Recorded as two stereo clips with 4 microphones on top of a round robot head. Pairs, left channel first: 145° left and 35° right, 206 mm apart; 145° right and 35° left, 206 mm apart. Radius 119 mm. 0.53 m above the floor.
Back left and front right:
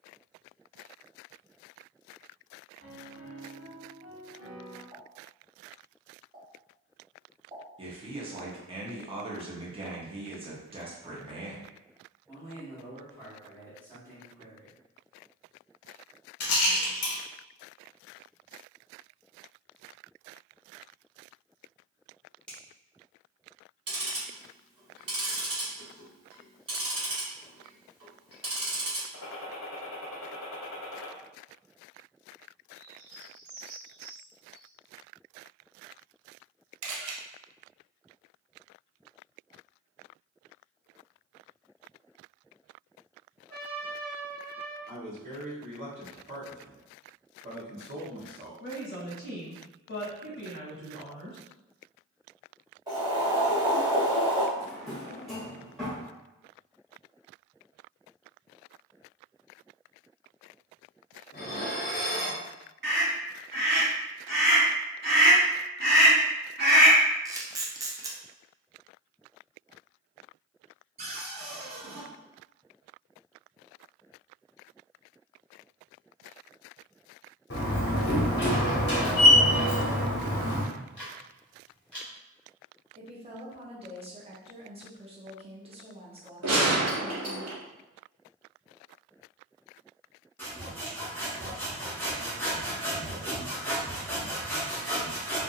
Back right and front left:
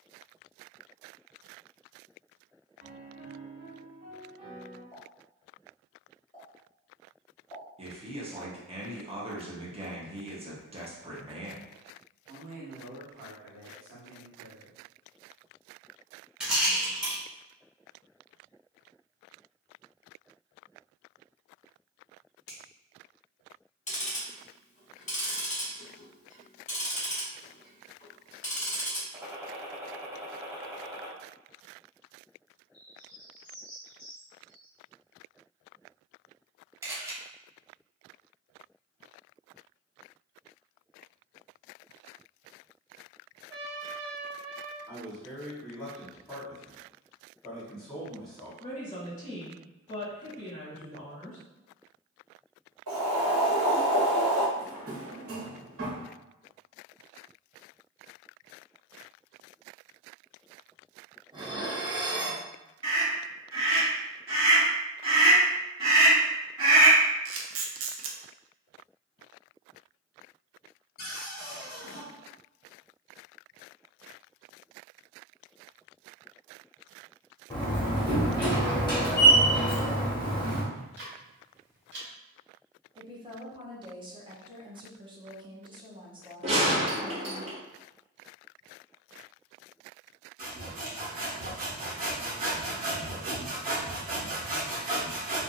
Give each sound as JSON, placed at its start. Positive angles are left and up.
{"t": 2.8, "sound": "a piano", "azimuth_deg": -5, "distance_m": 1.8}
{"t": 4.9, "sound": "a pop", "azimuth_deg": -95, "distance_m": 1.6}
{"t": 7.8, "sound": "a man speaking", "azimuth_deg": 0, "distance_m": 0.9}
{"t": 12.3, "sound": "a man speaking", "azimuth_deg": 65, "distance_m": 1.2}
{"t": 16.4, "sound": "a rattle", "azimuth_deg": 125, "distance_m": 0.9}
{"t": 22.5, "sound": "a finger snap", "azimuth_deg": -135, "distance_m": 1.1}
{"t": 23.9, "sound": "ticking", "azimuth_deg": -100, "distance_m": 1.7}
{"t": 29.1, "sound": "a gunshot", "azimuth_deg": 115, "distance_m": 0.7}
{"t": 32.7, "sound": "a bird", "azimuth_deg": -60, "distance_m": 1.6}
{"t": 36.8, "sound": "a camera shutter", "azimuth_deg": -40, "distance_m": 0.5}
{"t": 43.5, "sound": "a trumpet", "azimuth_deg": 60, "distance_m": 1.4}
{"t": 44.9, "sound": "a man speaking", "azimuth_deg": -55, "distance_m": 1.2}
{"t": 48.6, "sound": "a woman speaking", "azimuth_deg": 160, "distance_m": 1.6}
{"t": 52.9, "sound": "boiling", "azimuth_deg": 35, "distance_m": 1.0}
{"t": 54.6, "sound": "a drawer", "azimuth_deg": 50, "distance_m": 1.2}
{"t": 61.3, "sound": "dishes clattering", "azimuth_deg": 105, "distance_m": 0.8}
{"t": 62.8, "sound": "a scream", "azimuth_deg": -20, "distance_m": 1.9}
{"t": 67.2, "sound": "a camera shutter", "azimuth_deg": 35, "distance_m": 0.5}
{"t": 71.0, "sound": "a cupboard door", "azimuth_deg": -100, "distance_m": 1.1}
{"t": 77.5, "sound": "a door slam", "azimuth_deg": 150, "distance_m": 1.2}
{"t": 80.7, "sound": "ticking", "azimuth_deg": 60, "distance_m": 1.6}
{"t": 83.0, "sound": "a woman speaking", "azimuth_deg": -5, "distance_m": 0.8}
{"t": 86.4, "sound": "a gunshot", "azimuth_deg": -25, "distance_m": 1.1}
{"t": 90.4, "sound": "sawing", "azimuth_deg": 65, "distance_m": 1.2}